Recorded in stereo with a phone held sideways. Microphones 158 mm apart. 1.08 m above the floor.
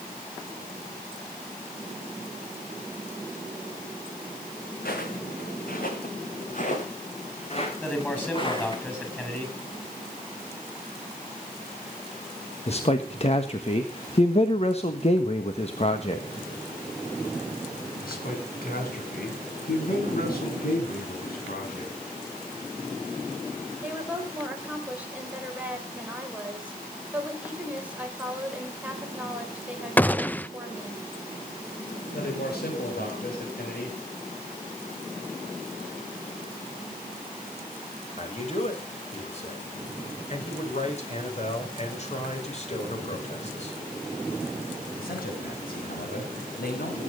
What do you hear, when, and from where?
4.8 s footsteps: 70° left (ahead or behind), 4 m; by 8.8 s 30° left (ahead or behind), 4 m
7.8 s a man speaking: 10° left (ahead or behind), 7 m
12.7 s a man speaking: 40° left (ahead or behind), 1.3 m
18.0 s a man speaking: 65° left (ahead or behind), 8 m
23.8 s a woman speaking: 10° right (ahead or behind), 3.5 m
30.0 s a gunshot: 10° left (ahead or behind), 0.6 m
32.1 s a man speaking: 85° left, 5.5 m
38.2 s a man speaking: 45° left (ahead or behind), 4.5 m
45.0 s a man speaking: 70° left (ahead or behind), 5 m